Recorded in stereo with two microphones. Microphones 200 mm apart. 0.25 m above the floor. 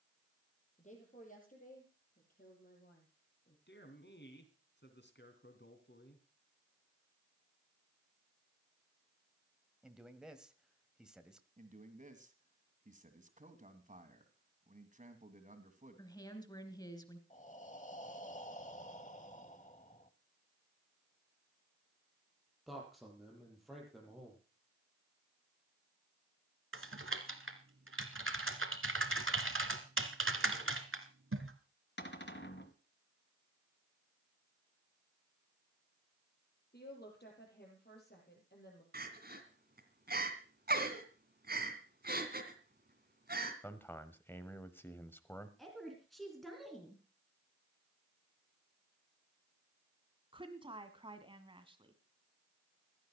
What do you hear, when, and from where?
0.8 s a woman speaking: 35° left (ahead or behind), 6.5 m; by 3.6 s 50° left (ahead or behind), 7.5 m
3.7 s a man speaking: 55° left (ahead or behind), 3 m
9.8 s a man speaking: 5° right (ahead or behind), 1.5 m
11.6 s a man speaking: 35° right (ahead or behind), 2 m
16.0 s a woman speaking: 20° left (ahead or behind), 3 m
17.3 s breathing: 35° left (ahead or behind), 1.1 m
22.7 s a man speaking: centre (ahead or behind), 6.5 m
26.7 s typing on a keyboard: 75° right (ahead or behind), 1.7 m
32.0 s a cupboard door: 55° left (ahead or behind), 1.5 m
36.7 s a woman speaking: 50° left (ahead or behind), 6.5 m
38.9 s crying: 50° right (ahead or behind), 2.5 m
43.6 s a man speaking: 10° left (ahead or behind), 1.2 m
45.6 s a woman speaking: centre (ahead or behind), 3 m
50.3 s a woman speaking: 25° right (ahead or behind), 1.9 m